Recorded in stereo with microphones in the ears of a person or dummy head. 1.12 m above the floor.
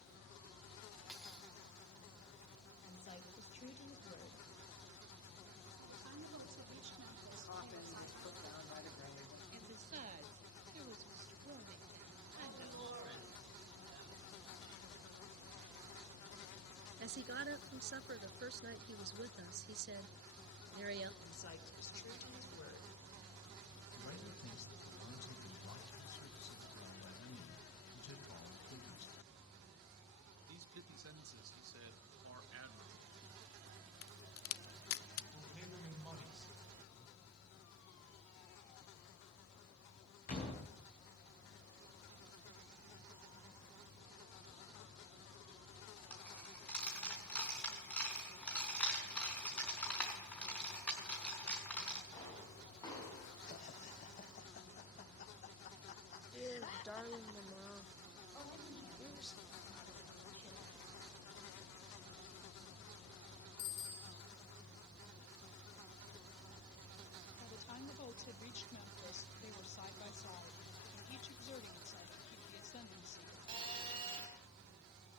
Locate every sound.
1.1 s cutlery clinking: 5° right (ahead or behind), 2.5 m
2.9 s a woman speaking: 30° left (ahead or behind), 2 m
5.8 s a woman speaking: 65° right (ahead or behind), 2.5 m
7.3 s a man speaking: 70° left (ahead or behind), 3 m
9.5 s a woman speaking: 40° right (ahead or behind), 1.4 m
12.3 s a man speaking: 60° right (ahead or behind), 10 m
17.0 s a woman speaking: 50° right (ahead or behind), 0.8 m
21.2 s a woman speaking: 75° left (ahead or behind), 4 m
23.9 s a man speaking: 85° left, 6 m
30.5 s a man speaking: 70° right (ahead or behind), 1.6 m
34.0 s a crack: 50° left (ahead or behind), 0.7 m
35.3 s a man speaking: centre (ahead or behind), 7.5 m
40.3 s a door slam: 40° left (ahead or behind), 10 m
46.1 s a dropped coin: 5° left (ahead or behind), 5 m
52.1 s a pop: 20° left (ahead or behind), 9.5 m
53.4 s laughter: 35° left (ahead or behind), 1.3 m
56.3 s a woman speaking: 5° left (ahead or behind), 1.0 m
58.3 s a woman speaking: 10° left (ahead or behind), 7 m
63.6 s a bicycle bell: 65° left (ahead or behind), 5 m
67.4 s a woman speaking: 35° left (ahead or behind), 1.4 m
73.5 s a phone buzzing: 30° right (ahead or behind), 6 m